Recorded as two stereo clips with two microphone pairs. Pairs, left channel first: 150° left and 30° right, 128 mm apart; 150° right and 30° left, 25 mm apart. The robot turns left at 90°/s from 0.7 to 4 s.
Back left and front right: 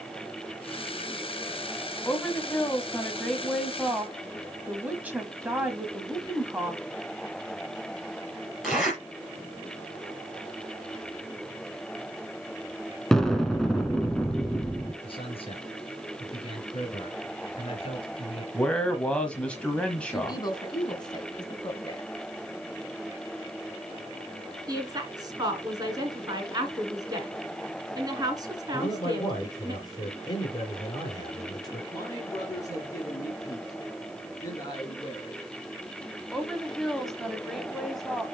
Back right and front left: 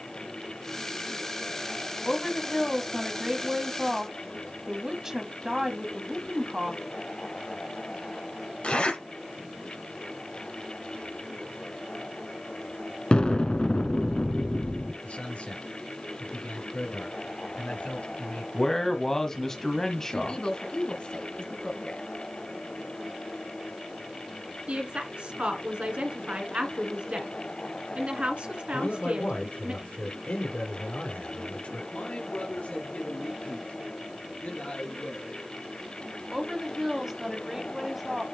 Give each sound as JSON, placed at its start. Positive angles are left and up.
{"t": 2.0, "sound": "a woman speaking", "azimuth_deg": -165, "distance_m": 1.2}
{"t": 8.6, "sound": "a zipper", "azimuth_deg": -120, "distance_m": 4.5}
{"t": 13.1, "sound": "an explosion", "azimuth_deg": -125, "distance_m": 1.5}
{"t": 15.0, "sound": "a man speaking", "azimuth_deg": -175, "distance_m": 3.0}
{"t": 18.5, "sound": "a man speaking", "azimuth_deg": -150, "distance_m": 1.1}
{"t": 20.1, "sound": "a woman speaking", "azimuth_deg": -175, "distance_m": 1.4}
{"t": 24.7, "sound": "a woman speaking", "azimuth_deg": 20, "distance_m": 2.0}
{"t": 28.7, "sound": "a man speaking", "azimuth_deg": -155, "distance_m": 4.0}
{"t": 31.9, "sound": "a man speaking", "azimuth_deg": -150, "distance_m": 3.5}
{"t": 36.3, "sound": "a woman speaking", "azimuth_deg": 60, "distance_m": 1.2}